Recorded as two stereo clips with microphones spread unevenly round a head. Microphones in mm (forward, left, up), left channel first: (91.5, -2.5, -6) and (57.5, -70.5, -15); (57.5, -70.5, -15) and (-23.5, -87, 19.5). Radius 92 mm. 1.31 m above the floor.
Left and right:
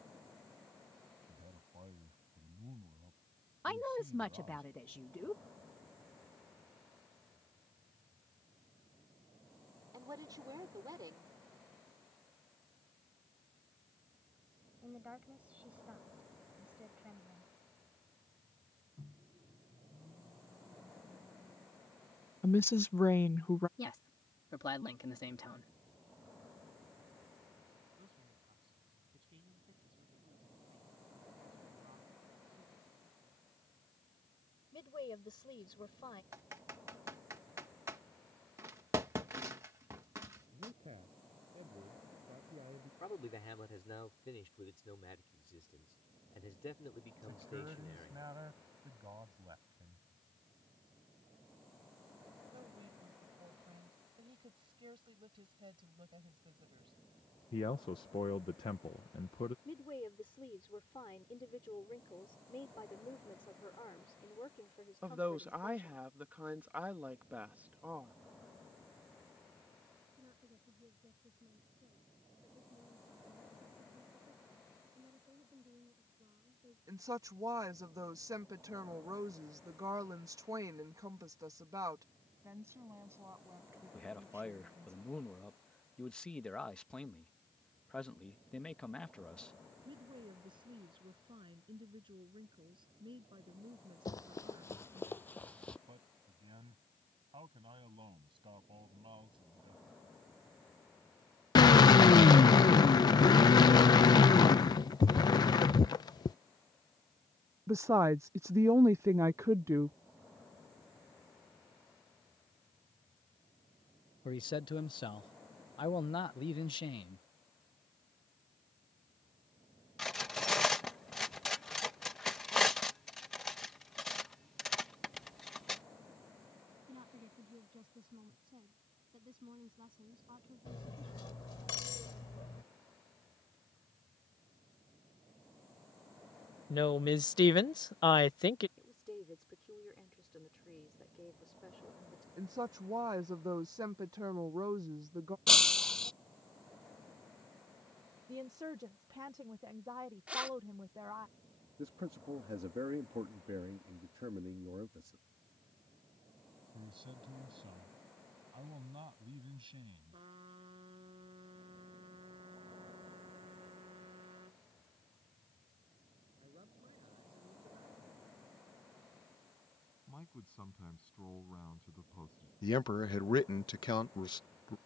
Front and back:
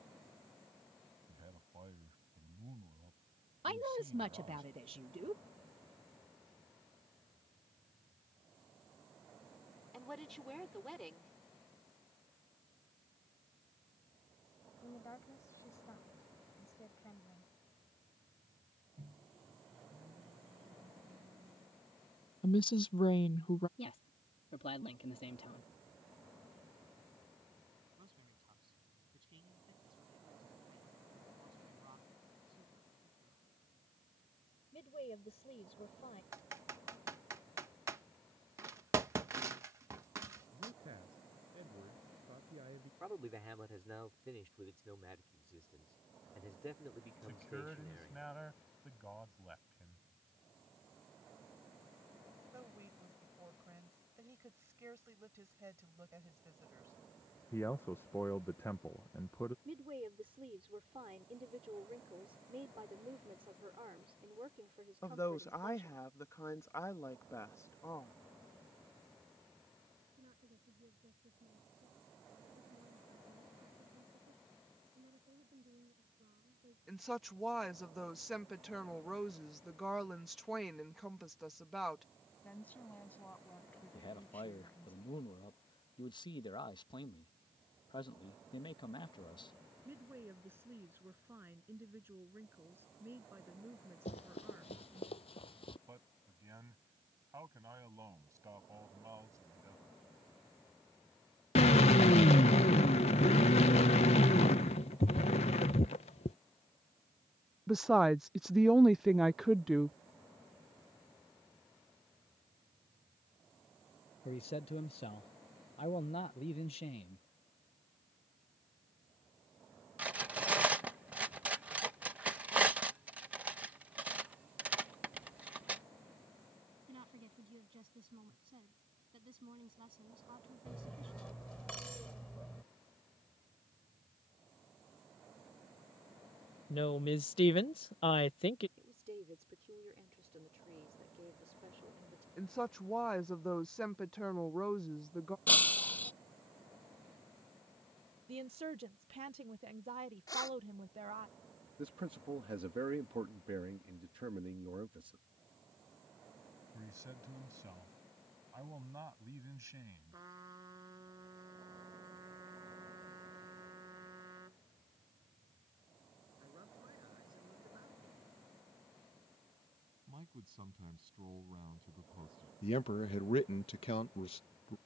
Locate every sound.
1.3 s a man speaking: 160° right
3.6 s a woman speaking: 145° left
9.9 s a woman speaking: 80° right
14.8 s a woman speaking: 45° right
19.0 s a microwave: 170° left
22.4 s a woman speaking: straight ahead
23.8 s a woman speaking: 30° left
28.0 s a man speaking: 155° right
34.7 s a woman speaking: 50° left
36.3 s typing on a keyboard: 175° right
40.5 s a man speaking: 160° right
43.0 s a man speaking: 115° left
47.2 s a man speaking: 85° right
52.5 s a woman speaking: 115° right
57.5 s a man speaking: 95° left
59.6 s a woman speaking: 130° left
65.0 s a woman speaking: 45° right
70.2 s a woman speaking: 175° left
76.9 s a woman speaking: 75° right
82.4 s a woman speaking: 60° right
83.9 s a man speaking: 15° right
89.8 s a woman speaking: 110° right
94.0 s running footsteps: 35° left; by 95.8 s 5° right
95.9 s a man speaking: 120° right
101.5 s a drill: 40° left
107.7 s a woman speaking: 70° right
114.2 s a man speaking: 55° left
120.0 s cutlery clinking: 140° left
126.9 s a woman speaking: 170° right
130.7 s cutlery clinking: 105° left
136.7 s a woman speaking: 35° left
138.8 s a woman speaking: 150° left
142.4 s a woman speaking: 75° right
145.5 s breaking glass: 115° left
148.3 s a woman speaking: 170° left
150.3 s keys jangling: 40° right
151.8 s a man speaking: 150° right
156.7 s a man speaking: 120° right
160.1 s a trumpet: 130° right
166.4 s a man speaking: 145° right
170.1 s a man speaking: 145° left
172.6 s a man speaking: 40° left